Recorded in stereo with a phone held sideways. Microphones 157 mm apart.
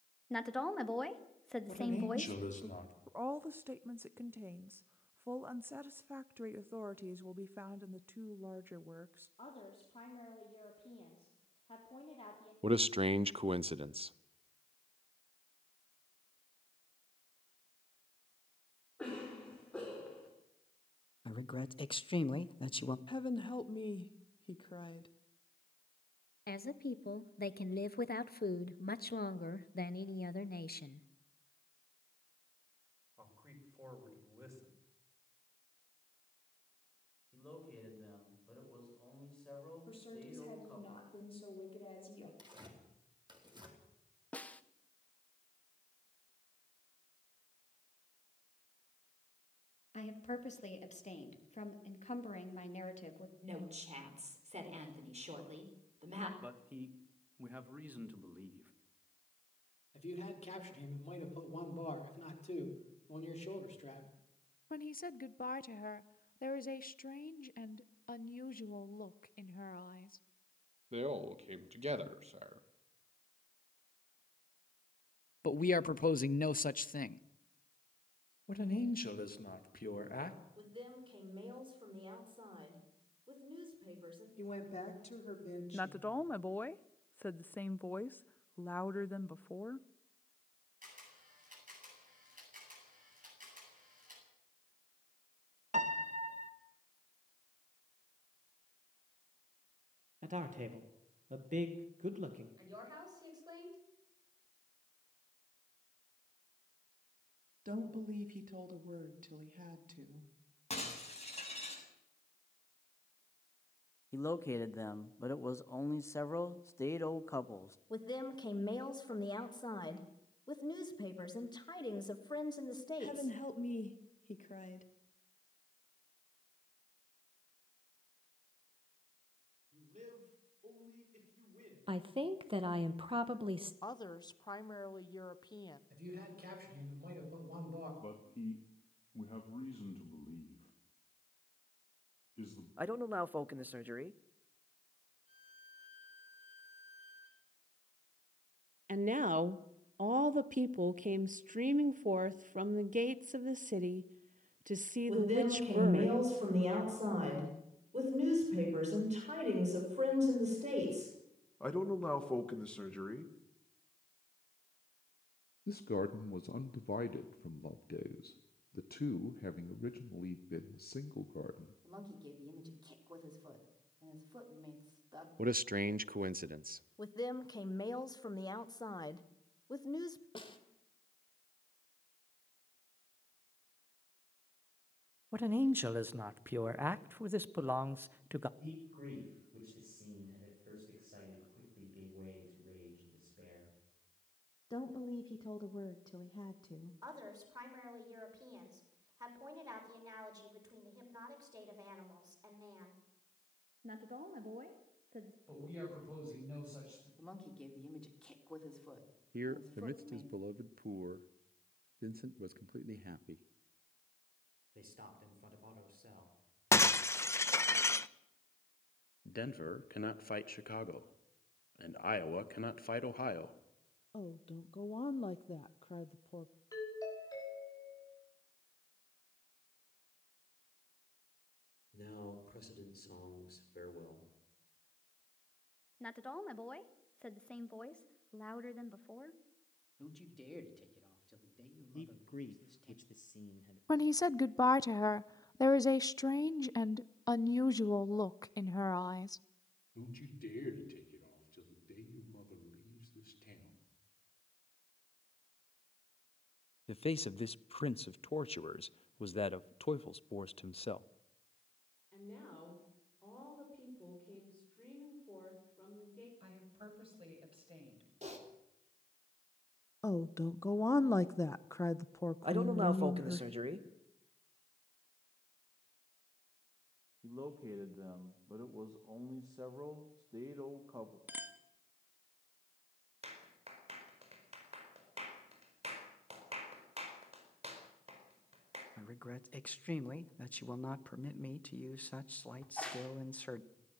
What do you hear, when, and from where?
0.3 s a woman speaking: 5° left (ahead or behind), 1.9 m
1.7 s a man speaking: 55° left (ahead or behind), 4 m
3.1 s a woman speaking: 15° right (ahead or behind), 0.7 m
9.4 s a woman speaking: 40° left (ahead or behind), 3.5 m
12.6 s a man speaking: 40° right (ahead or behind), 0.7 m
19.0 s a cough: 5° left (ahead or behind), 4.5 m
21.2 s a man speaking: 35° left (ahead or behind), 0.9 m
23.1 s a woman speaking: 30° left (ahead or behind), 1.0 m
26.5 s a woman speaking: 80° left, 1.1 m
33.2 s a man speaking: 20° right (ahead or behind), 6 m
37.3 s a man speaking: 5° left (ahead or behind), 8 m
39.9 s a woman speaking: 35° left (ahead or behind), 5 m
42.4 s tearing paper: 30° right (ahead or behind), 4.5 m
44.3 s a snare drum: 10° left (ahead or behind), 1.1 m
49.9 s a woman speaking: 50° left (ahead or behind), 3 m
53.4 s a woman speaking: 45° right (ahead or behind), 5 m
56.4 s a man speaking: 10° right (ahead or behind), 2 m
59.9 s a man speaking: 45° left (ahead or behind), 4.5 m
64.7 s a woman speaking: 70° left (ahead or behind), 0.9 m
70.9 s a man speaking: 45° right (ahead or behind), 1.5 m
75.4 s a man speaking: 65° left (ahead or behind), 0.6 m
78.5 s a man speaking: 70° left (ahead or behind), 2.5 m
80.5 s a woman speaking: 35° right (ahead or behind), 5.5 m
84.4 s a woman speaking: 45° left (ahead or behind), 4.5 m
85.7 s a woman speaking: 10° left (ahead or behind), 0.6 m
90.8 s a camera shutter: 60° right (ahead or behind), 9.5 m
95.7 s a piano: 50° right (ahead or behind), 1.6 m
100.2 s a man speaking: 55° right (ahead or behind), 1.8 m
102.6 s a woman speaking: 25° right (ahead or behind), 8.5 m
107.7 s a woman speaking: 60° right (ahead or behind), 2.5 m
110.7 s breaking glass: 45° left (ahead or behind), 7 m
114.1 s a man speaking: 15° left (ahead or behind), 0.8 m
117.9 s a woman speaking: 25° left (ahead or behind), 3 m
123.0 s a woman speaking: 55° left (ahead or behind), 2.5 m
129.7 s a man speaking: 50° right (ahead or behind), 5.5 m
131.9 s a woman speaking: 35° right (ahead or behind), 1.2 m
133.8 s a woman speaking: 25° left (ahead or behind), 1.2 m
135.9 s a man speaking: 85° right, 7 m
138.0 s a man speaking: 40° left (ahead or behind), 2.5 m
142.8 s a man speaking: 10° right (ahead or behind), 0.7 m
145.3 s a violin: 50° left (ahead or behind), 7.5 m
148.9 s a woman speaking: 55° right (ahead or behind), 0.8 m
155.1 s a woman speaking: 50° right (ahead or behind), 7.5 m
161.6 s a man speaking: 5° left (ahead or behind), 1.7 m
165.7 s a man speaking: 85° left, 1.0 m
171.8 s a woman speaking: 30° right (ahead or behind), 5 m
175.4 s a man speaking: 65° right (ahead or behind), 0.6 m
177.0 s a woman speaking: 25° left (ahead or behind), 1.3 m
180.3 s a snare drum: 35° left (ahead or behind), 2.5 m
185.3 s a man speaking: 15° right (ahead or behind), 0.8 m
188.6 s a man speaking: 75° right (ahead or behind), 9.5 m
194.7 s a woman speaking: 25° left (ahead or behind), 1.7 m
197.0 s a woman speaking: 25° right (ahead or behind), 7 m
203.8 s a woman speaking: 60° right (ahead or behind), 2 m
205.5 s a man speaking: 10° right (ahead or behind), 8 m
207.2 s a woman speaking: 5° left (ahead or behind), 4 m
209.3 s a man speaking: 75° right (ahead or behind), 0.8 m
214.8 s a man speaking: 70° right (ahead or behind), 4.5 m
216.7 s breaking glass: 15° left (ahead or behind), 0.7 m
219.2 s a man speaking: 70° left (ahead or behind), 1.2 m
224.1 s a woman speaking: 40° left (ahead or behind), 0.6 m
226.7 s a doorbell: 25° left (ahead or behind), 6 m
231.9 s a man speaking: 85° left, 4.5 m
236.0 s a woman speaking: 5° left (ahead or behind), 1.4 m
240.0 s a man speaking: centre (ahead or behind), 3.5 m
241.9 s a man speaking: 55° left (ahead or behind), 1.2 m
243.9 s a woman speaking: 25° left (ahead or behind), 0.5 m
249.9 s a man speaking: 70° left (ahead or behind), 5 m
256.9 s a man speaking: 40° left (ahead or behind), 0.5 m
262.1 s a woman speaking: 10° left (ahead or behind), 6 m
266.4 s a woman speaking: 35° right (ahead or behind), 8 m
268.2 s typing on a keyboard: 45° right (ahead or behind), 3.5 m
270.0 s a woman speaking: 20° left (ahead or behind), 0.7 m
272.4 s a man speaking: 40° right (ahead or behind), 1.6 m
277.2 s a man speaking: 20° right (ahead or behind), 1.7 m
281.3 s a clink: 10° right (ahead or behind), 1.7 m
283.2 s a clap: 45° right (ahead or behind), 4.5 m
289.0 s a man speaking: 10° left (ahead or behind), 1.1 m
292.6 s a crack: 5° left (ahead or behind), 3.5 m